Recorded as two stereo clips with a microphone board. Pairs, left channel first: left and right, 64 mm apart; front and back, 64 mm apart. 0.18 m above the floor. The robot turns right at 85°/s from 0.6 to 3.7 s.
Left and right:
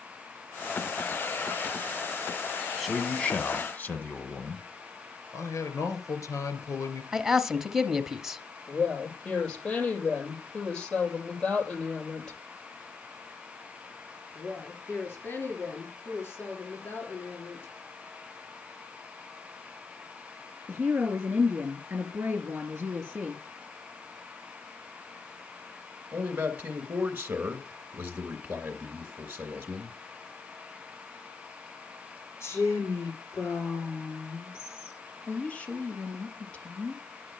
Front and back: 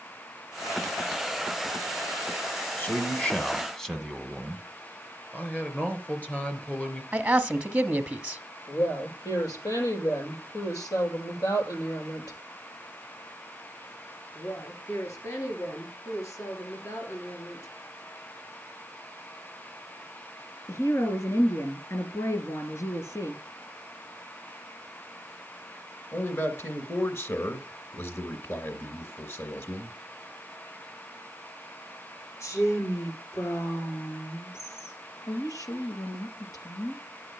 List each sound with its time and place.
2.8 s a man speaking: straight ahead, 1.4 m; by 4.6 s 80° left, 1.4 m
5.3 s a man speaking: 65° left, 3 m
7.1 s a man speaking: 155° right, 1.1 m
8.7 s a woman speaking: 15° left, 6 m
14.3 s a woman speaking: 40° left, 3 m
20.7 s a woman speaking: 35° right, 2.5 m
26.1 s a man speaking: 30° right, 1.9 m
32.4 s a woman speaking: 40° left, 8 m
35.3 s a woman speaking: 20° left, 3.5 m